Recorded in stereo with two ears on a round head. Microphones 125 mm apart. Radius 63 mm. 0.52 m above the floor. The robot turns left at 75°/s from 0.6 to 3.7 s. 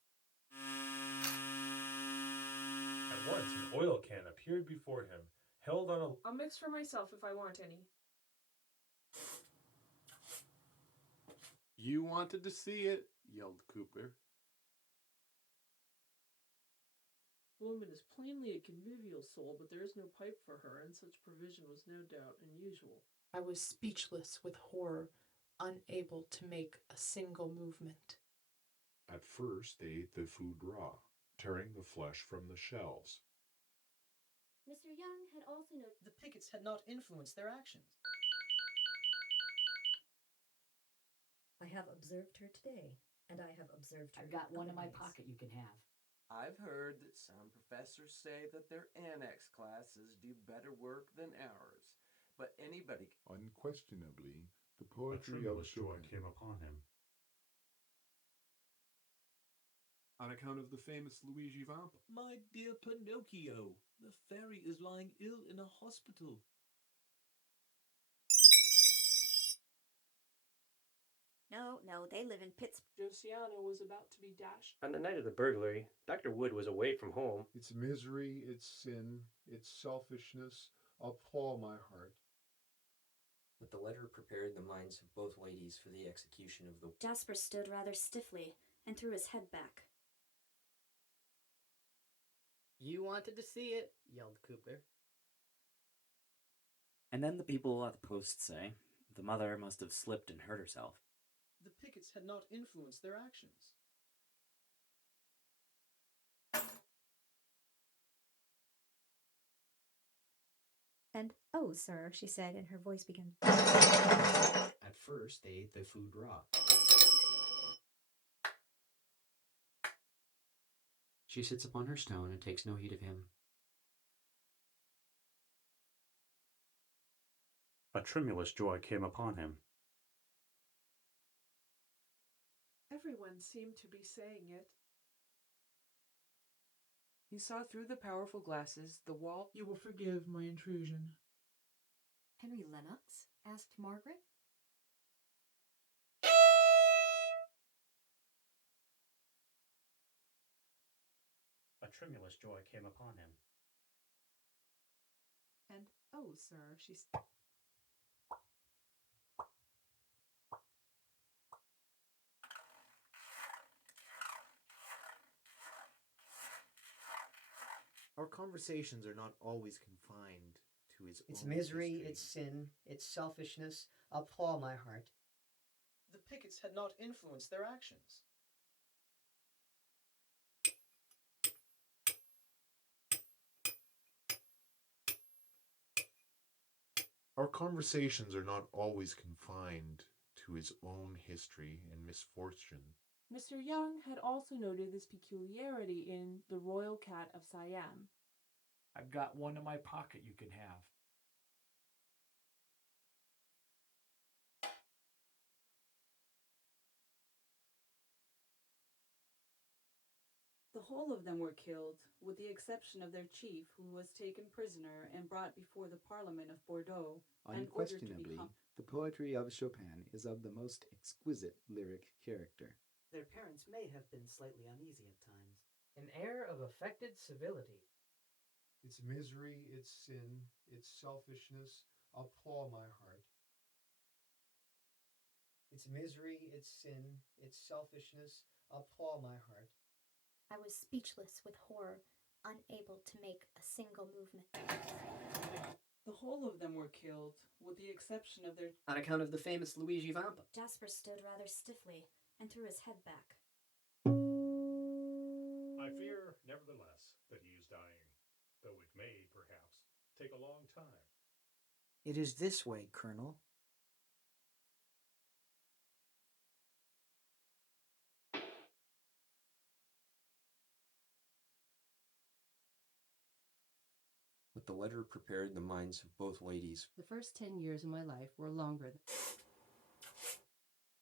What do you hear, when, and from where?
1.2 s a camera shutter: 5° left (ahead or behind), 1.6 m; by 1.4 s 20° left (ahead or behind), 1.6 m
3.1 s a man speaking: 35° right (ahead or behind), 2.5 m; by 6.1 s 10° left (ahead or behind), 2.5 m
6.2 s a woman speaking: 30° left (ahead or behind), 3 m
9.1 s a squeak: 10° right (ahead or behind), 1.7 m
11.8 s a man speaking: 20° left (ahead or behind), 0.6 m
17.6 s a woman speaking: 40° left (ahead or behind), 1.2 m
23.3 s a woman speaking: 5° right (ahead or behind), 1.7 m
29.1 s a man speaking: 15° right (ahead or behind), 2 m
34.7 s a woman speaking: 15° right (ahead or behind), 2.5 m
36.0 s a man speaking: centre (ahead or behind), 1.9 m
38.0 s a ringtone: centre (ahead or behind), 1.0 m
41.6 s a woman speaking: 60° left (ahead or behind), 1.5 m
44.2 s a man speaking: 25° left (ahead or behind), 2 m
46.3 s a woman speaking: 20° right (ahead or behind), 1.0 m
53.3 s a man speaking: 15° right (ahead or behind), 0.7 m
55.1 s a man speaking: 40° left (ahead or behind), 1.8 m
60.2 s a man speaking: 20° right (ahead or behind), 1.2 m
62.1 s a man speaking: 45° left (ahead or behind), 0.9 m
68.3 s a chime: 20° right (ahead or behind), 0.7 m
71.5 s a woman speaking: 15° right (ahead or behind), 0.6 m
73.0 s a woman speaking: 20° left (ahead or behind), 2 m
74.8 s a man speaking: 5° left (ahead or behind), 1.0 m
77.5 s a man speaking: centre (ahead or behind), 2 m
83.6 s a man speaking: 40° left (ahead or behind), 2.0 m
87.0 s a woman speaking: 50° left (ahead or behind), 1.4 m
92.8 s a man speaking: 20° right (ahead or behind), 0.7 m
97.1 s a man speaking: 15° left (ahead or behind), 0.7 m
101.6 s a man speaking: 35° left (ahead or behind), 1.3 m
106.5 s keys jangling: 30° left (ahead or behind), 1.4 m
111.1 s a woman speaking: 15° right (ahead or behind), 0.7 m
113.4 s a rattle: 25° left (ahead or behind), 0.8 m
114.8 s a man speaking: 30° left (ahead or behind), 1.6 m
116.5 s a bell: 35° right (ahead or behind), 0.6 m
118.4 s a clap: 15° left (ahead or behind), 2 m
121.3 s a man speaking: 15° right (ahead or behind), 1.4 m
127.9 s a man speaking: 15° right (ahead or behind), 0.7 m
132.9 s a woman speaking: 15° right (ahead or behind), 1.6 m
137.3 s a woman speaking: 15° left (ahead or behind), 0.9 m
139.5 s a woman speaking: 15° right (ahead or behind), 2 m
142.4 s a woman speaking: 25° right (ahead or behind), 1.0 m
146.2 s a violin: 60° right (ahead or behind), 0.5 m
151.8 s a man speaking: 60° left (ahead or behind), 1.5 m
155.7 s a woman speaking: 5° right (ahead or behind), 2.5 m
157.1 s a pop: 25° right (ahead or behind), 1.3 m
162.4 s a zipper: 15° left (ahead or behind), 3 m
168.2 s a man speaking: 15° right (ahead or behind), 0.7 m
171.3 s a man speaking: 5° right (ahead or behind), 1.9 m
176.1 s a man speaking: 10° left (ahead or behind), 2.5 m
180.6 s hammering: 5° right (ahead or behind), 2.5 m
187.4 s a man speaking: 10° right (ahead or behind), 0.9 m
193.3 s a woman speaking: 25° left (ahead or behind), 1.0 m
198.9 s a man speaking: 15° right (ahead or behind), 1.2 m
204.6 s tapping: 45° left (ahead or behind), 1.6 m
210.7 s a woman speaking: 20° left (ahead or behind), 2 m
217.4 s a man speaking: 5° right (ahead or behind), 0.7 m
223.1 s a man speaking: 15° left (ahead or behind), 2.5 m
226.0 s a man speaking: 5° left (ahead or behind), 2.0 m
228.8 s a man speaking: 30° left (ahead or behind), 2.5 m
235.7 s a man speaking: 35° left (ahead or behind), 2 m
240.5 s a woman speaking: 15° right (ahead or behind), 1.0 m
244.5 s a hiss: 10° right (ahead or behind), 0.6 m
246.1 s a woman speaking: 35° left (ahead or behind), 1.6 m
248.9 s a man speaking: centre (ahead or behind), 1.4 m
250.5 s a woman speaking: 45° left (ahead or behind), 1.9 m
254.1 s a guitar: 15° right (ahead or behind), 2.5 m
255.8 s a man speaking: 40° left (ahead or behind), 1.7 m
262.1 s a man speaking: 20° right (ahead or behind), 0.6 m
268.3 s a pop: 15° left (ahead or behind), 1.1 m
274.6 s a man speaking: 30° right (ahead or behind), 0.8 m
277.0 s a woman speaking: 30° right (ahead or behind), 1.0 m
279.1 s a squeak: 10° left (ahead or behind), 2 m